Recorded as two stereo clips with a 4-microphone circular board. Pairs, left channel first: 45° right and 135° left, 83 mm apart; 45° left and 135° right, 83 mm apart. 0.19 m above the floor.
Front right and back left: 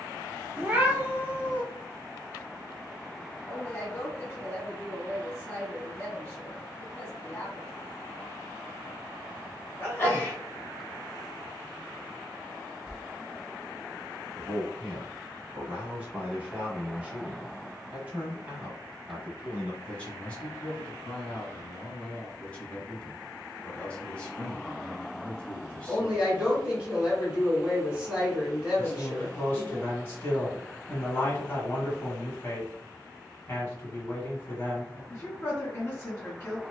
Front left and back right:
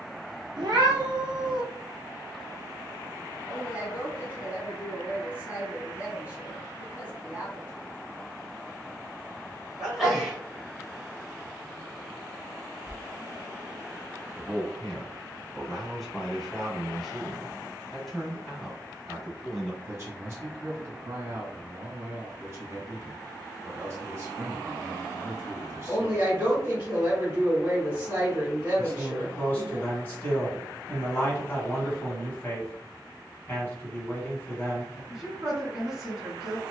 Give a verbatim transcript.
Only I don't think he'll ever be aware of the side of the head insurance because of the appetite. The whole camp, aroused by the shouting and shooting, had turned out after pulling up. But you must be careful to cry out a long way off what you get into, or else they will spring you right through the just. Only I don't think he'll ever do away with cider in Devonshire. Just close to them still, in the light of that wonderful new faith, and to be waiting for them. Is your brother innocent or guilty?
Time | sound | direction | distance
0.6 | a cat meowing | 155° right | 0.7 m
3.5 | a woman speaking | 85° right | 1.6 m
9.8 | a sneeze | 55° right | 1.7 m
12.9 | a sliding door | 175° right | 1.1 m
14.3 | a man speaking | 130° left | 1.1 m
19.8 | a man speaking | 110° right | 1.3 m
25.9 | a woman speaking | 165° right | 1.3 m
28.8 | a man speaking | 5° right | 1.4 m
35.1 | a woman speaking | 55° right | 1.6 m